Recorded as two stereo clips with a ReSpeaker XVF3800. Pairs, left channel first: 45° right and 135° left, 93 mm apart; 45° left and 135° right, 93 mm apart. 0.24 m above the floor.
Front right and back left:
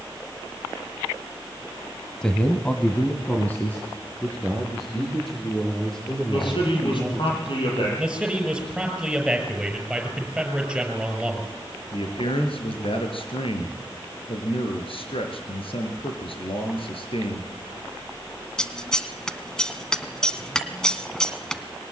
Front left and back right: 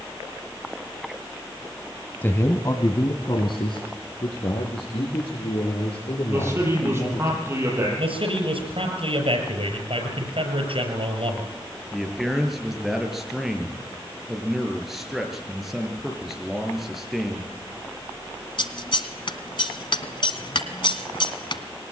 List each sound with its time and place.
2.2 s a man speaking: 25° left, 1.2 m
6.3 s a man speaking: 70° right, 8.5 m
8.0 s a man speaking: 140° right, 5.5 m
11.9 s a man speaking: 45° right, 4 m
18.6 s scissors: 35° left, 1.3 m